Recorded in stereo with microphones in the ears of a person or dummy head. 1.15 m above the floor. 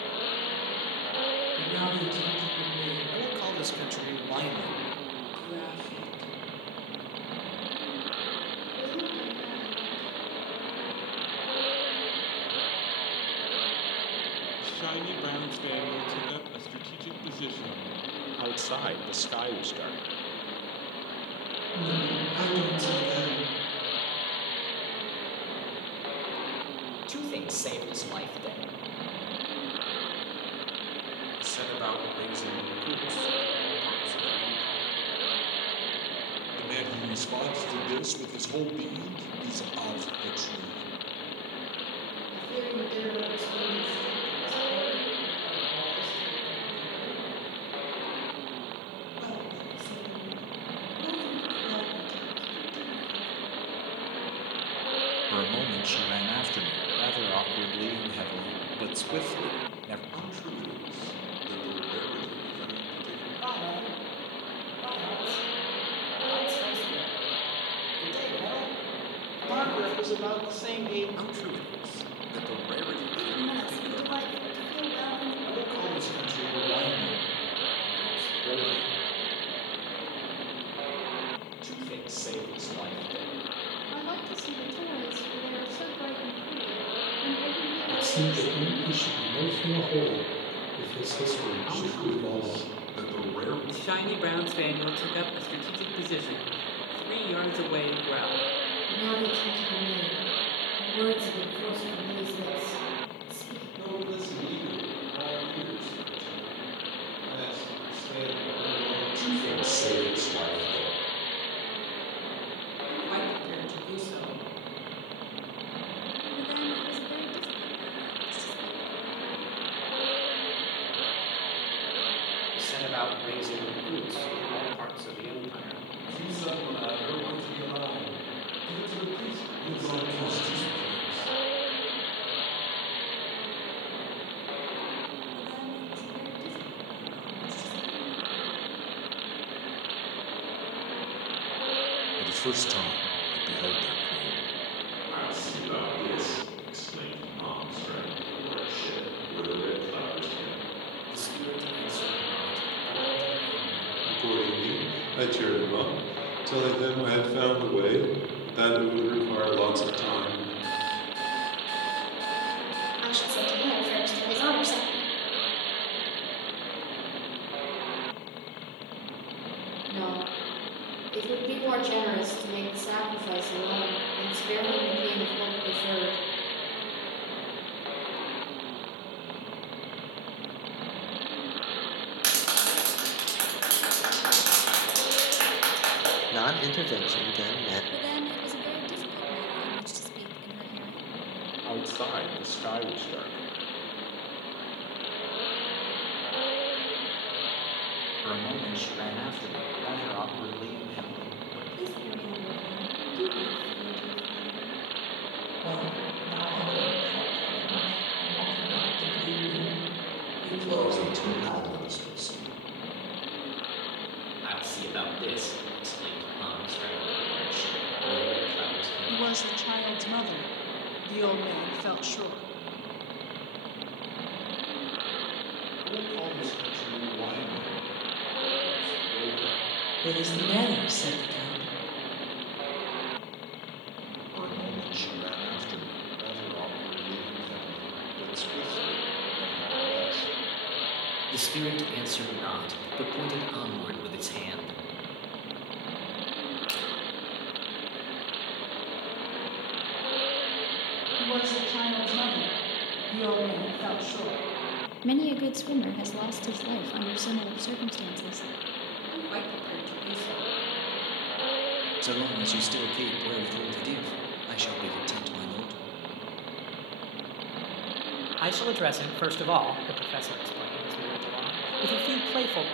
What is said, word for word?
And now the attempt has been made. I will call this country Wyoming. Shiny brown Spaniel took up a strategic position. Outside, the sky was dark. No, I don't see that. Two things saved his life then. He set about raising recruits. The man who responds to this with his whole being is of the tree. I feel you dare not explain this. For a moment she ran after me, rather awkwardly and heavily, but swiftly. Never untrue is that the rarity of any particular. Bye, bye, Hans. Hans, nice to meet you. Good day, well. Margaret was about the same age. Untrue it is that the rarity of any particular. I will call this country Wyoming. Rarity. Two things saved his life then. I like to see the toys, for they are so bright and pretty, and every year... It seems that he should be no from the whole if his history should prove all that the rare... The shiny brown spaniel took up a strategic position, three yards away and growled. And now the attempt has been made, and words have been forced from his lips. Speak. No, listen, eagerly, all ears. Yes, stand alone. Two things saved his life. About raising recruits in all parts of the empire. See someone I don't want to be alive. Give it to the priest. It's all justice, please. For the first time, I beheld their queen. I'll see about this, exclaimed Mom, striking toward a ship where the red flowers came. The spirit answered. Accordingly, I cheered him up, telling them I had found the way, that it would require lots of time. I should say to him first and his honor second. No. It would be more generous to make the sacrifice alone and spare him the pain of hope deferred. Non-intervention then meant... But then it was a very difficult matter in which to speak in her hearing. Outside, the sky was dark. For a moment she ran after me, rather awkwardly and heavily. Please hear me on your hand. Do not fear, dear father. Well, now I know I want not to do you. You close into an outlaws will see. I'll see about this. He was the child's mother, the old man felt sure. We'll call this country Wyoming. What is the matter, said the Count. For a moment she ran after me, rather awkwardly and heavily, but swiftly, nevertheless. The spirit answered not, but pointed onward with its hand. Was the child's mother. The old man felt sure. Many a good swimmer has lost his life under similar circumstances. I'm quite prepared to do so. So long as you still keep wherewithal to give, I shall be content, my lord. I shall address him, first of all, the professor explained as we went along, with a few playful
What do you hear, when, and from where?
1.6 s a woman speaking: 75° right (ahead or behind), 1.2 m; by 3.0 s 20° right (ahead or behind), 2 m
3.1 s a man speaking: 75° right (ahead or behind), 1.1 m
5.3 s a woman speaking: 5° left (ahead or behind), 1.7 m
8.7 s a woman speaking: 60° right (ahead or behind), 5 m
14.6 s a man speaking: 30° left (ahead or behind), 0.6 m
18.4 s a man speaking: 35° right (ahead or behind), 0.5 m
21.7 s a woman speaking: 70° right (ahead or behind), 4.5 m
27.1 s a man speaking: 5° right (ahead or behind), 1.3 m
31.4 s a man speaking: 70° right (ahead or behind), 1.4 m
36.5 s a man speaking: 50° right (ahead or behind), 1.2 m
42.3 s a woman speaking: 60° right (ahead or behind), 4.5 m
49.2 s a woman speaking: 70° right (ahead or behind), 4.5 m
55.3 s a man speaking: 40° right (ahead or behind), 0.6 m
60.1 s a man speaking: 55° right (ahead or behind), 1.6 m
63.3 s a man speaking: 15° right (ahead or behind), 2.0 m
69.4 s a woman speaking: 5° right (ahead or behind), 3 m
71.2 s a man speaking: 60° right (ahead or behind), 0.9 m
73.2 s a woman speaking: 70° right (ahead or behind), 2.5 m
75.4 s a man speaking: 45° right (ahead or behind), 2.5 m
81.6 s a man speaking: centre (ahead or behind), 2 m
83.9 s a woman speaking: 25° left (ahead or behind), 0.9 m
87.9 s a man speaking: 10° left (ahead or behind), 3.5 m
91.7 s a man speaking: centre (ahead or behind), 3.5 m
93.7 s a man speaking: 55° left (ahead or behind), 0.8 m
98.9 s a woman speaking: 10° left (ahead or behind), 5 m
103.8 s a man speaking: 40° right (ahead or behind), 4 m
109.2 s a man speaking: 20° right (ahead or behind), 4.5 m
112.9 s a woman speaking: 65° right (ahead or behind), 4 m
116.4 s a woman speaking: 55° left (ahead or behind), 0.6 m
122.5 s a man speaking: 5° right (ahead or behind), 2.5 m
126.0 s a man speaking: 10° right (ahead or behind), 4.5 m
129.6 s a man speaking: 55° right (ahead or behind), 2.5 m
135.3 s a woman speaking: 50° right (ahead or behind), 2.5 m
142.2 s a man speaking: 15° right (ahead or behind), 0.7 m
145.1 s a man speaking: 45° right (ahead or behind), 2.5 m
151.1 s a man speaking: 75° right (ahead or behind), 4 m
154.0 s a man speaking: 55° right (ahead or behind), 2.5 m
160.6 s an alarm clock: 75° right (ahead or behind), 3.5 m
163.0 s a woman speaking: 55° right (ahead or behind), 3.5 m
169.9 s a woman speaking: 45° right (ahead or behind), 4 m
182.2 s a clap: 80° right, 1.8 m
186.3 s a man speaking: 15° left (ahead or behind), 0.5 m
187.9 s a woman speaking: 60° right (ahead or behind), 0.7 m
191.7 s a man speaking: 10° left (ahead or behind), 1.2 m
198.2 s a man speaking: 5° left (ahead or behind), 1.5 m
201.7 s a woman speaking: 30° right (ahead or behind), 3.5 m
205.6 s a woman speaking: 40° right (ahead or behind), 4.5 m
210.7 s a man speaking: 65° right (ahead or behind), 5.5 m
214.4 s a man speaking: 10° right (ahead or behind), 3.5 m
219.1 s a woman speaking: 70° left (ahead or behind), 0.6 m
225.8 s a man speaking: 20° right (ahead or behind), 2.5 m
230.0 s a woman speaking: 15° left (ahead or behind), 1.9 m
234.3 s a man speaking: 30° right (ahead or behind), 1.6 m
241.3 s a man speaking: 5° right (ahead or behind), 1.1 m
246.7 s a finger snap: 25° left (ahead or behind), 1.6 m
251.2 s a woman speaking: 5° left (ahead or behind), 1.4 m
255.0 s a woman speaking: 40° left (ahead or behind), 0.6 m
259.1 s a woman speaking: 75° right (ahead or behind), 1.7 m
262.0 s a man speaking: 50° right (ahead or behind), 1.1 m
268.4 s a man speaking: 30° right (ahead or behind), 0.6 m